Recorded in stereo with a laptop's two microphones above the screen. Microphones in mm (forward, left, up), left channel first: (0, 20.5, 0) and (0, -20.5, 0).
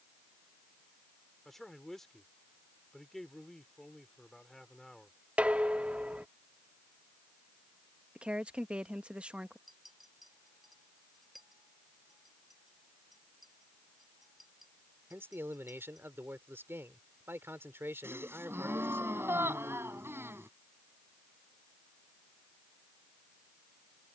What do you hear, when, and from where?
1.4 s a man speaking: 10° left (ahead or behind)
5.4 s dishes clattering: 30° right (ahead or behind)
8.2 s a woman speaking: 30° right (ahead or behind)
9.7 s a clink: 5° right (ahead or behind)
15.1 s a man speaking: 70° right (ahead or behind)
18.0 s a gasp: 75° right (ahead or behind)